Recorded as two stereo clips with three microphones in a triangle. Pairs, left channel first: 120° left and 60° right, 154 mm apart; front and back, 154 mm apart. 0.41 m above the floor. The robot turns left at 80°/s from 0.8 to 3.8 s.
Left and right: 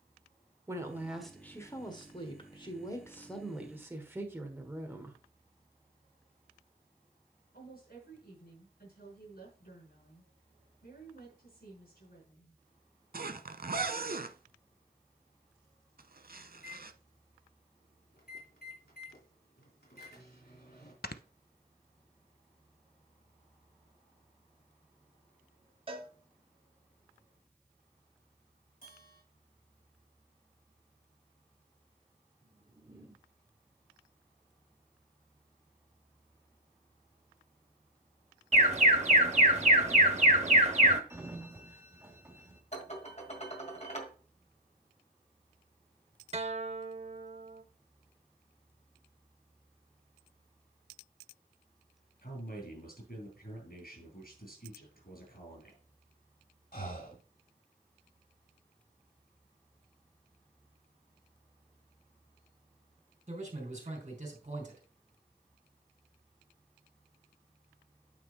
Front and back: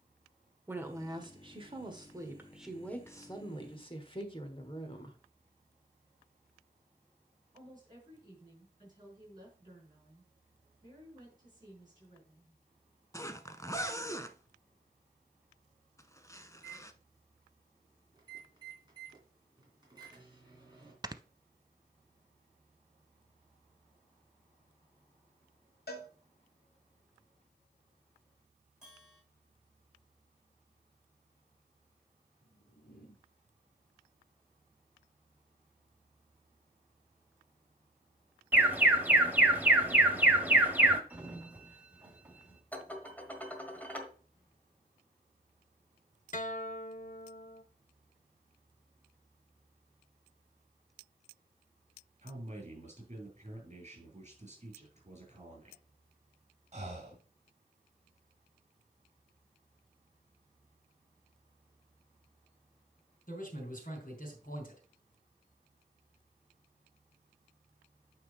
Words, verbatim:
When at last she fell asleep, she waked suddenly to see a figure in the room. Almost every evening, until he left Durnmelling, Mary went to see Mister Redmain. How mighty must have been the parent nation of which this Egypt was a colony. The Richmond was frankly disappointed.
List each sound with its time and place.
0.7 s a woman speaking: 115° right, 1.4 m; by 5.2 s 5° left, 1.4 m
7.5 s a woman speaking: 115° left, 4.5 m
13.1 s a zipper: 65° right, 0.5 m
16.5 s a microwave: 120° left, 3 m
21.0 s snoring: 115° left, 0.5 m
25.9 s a cowbell: 5° right, 0.9 m
28.8 s a bell: 95° left, 4.5 m
32.4 s a whoosh: 5° left, 2.0 m
38.5 s an alarm: 100° right, 1.0 m
41.1 s a sliding door: 115° right, 1.3 m
42.7 s dishes clattering: 80° left, 1.5 m
46.3 s a guitar: 20° right, 0.5 m
52.2 s a man speaking: 135° left, 3.5 m
56.7 s breathing: 140° left, 1.5 m
63.3 s a man speaking: 20° right, 3.5 m